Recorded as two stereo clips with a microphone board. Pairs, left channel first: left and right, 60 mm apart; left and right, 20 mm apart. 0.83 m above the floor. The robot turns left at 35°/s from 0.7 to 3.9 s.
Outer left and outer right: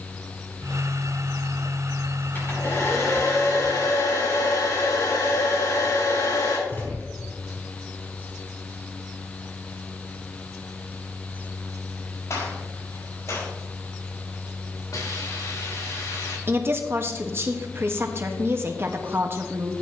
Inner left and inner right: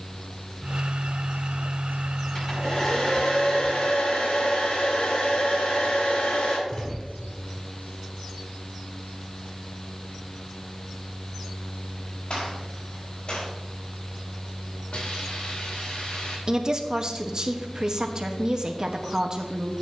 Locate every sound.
2.4 s a hair dryer: 145° left, 5 m; by 6.6 s 95° left, 5 m
6.7 s a gunshot: 35° left (ahead or behind), 3 m
12.3 s a gunshot: 55° left (ahead or behind), 5 m
14.9 s a hiss: 70° left (ahead or behind), 4 m
16.5 s a woman speaking: 40° right (ahead or behind), 1.2 m